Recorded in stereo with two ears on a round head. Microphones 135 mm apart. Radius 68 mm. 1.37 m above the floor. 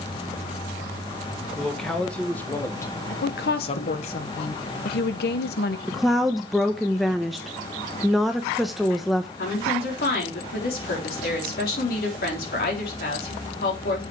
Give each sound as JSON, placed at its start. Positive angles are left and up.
{"t": 1.6, "sound": "a man speaking", "side_deg": 0, "distance_m": 1.9}
{"t": 3.1, "sound": "a woman speaking", "side_deg": 70, "distance_m": 1.1}
{"t": 5.9, "sound": "a woman speaking", "side_deg": 0, "distance_m": 0.7}
{"t": 9.4, "sound": "a woman speaking", "side_deg": 65, "distance_m": 4.0}